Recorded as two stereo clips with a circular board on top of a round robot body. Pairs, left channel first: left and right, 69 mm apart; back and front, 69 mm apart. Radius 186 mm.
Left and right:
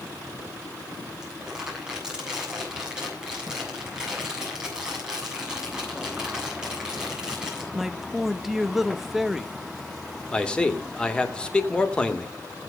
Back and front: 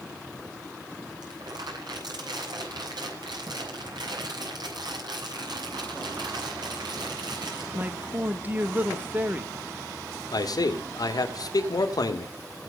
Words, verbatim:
My poor dear little fairy. I see. I have to speak more plainly.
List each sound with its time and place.
1.2 s crumpling: 10° right, 7.5 m
7.8 s a man speaking: 10° right, 1.3 m
10.3 s a man speaking: 165° left, 3 m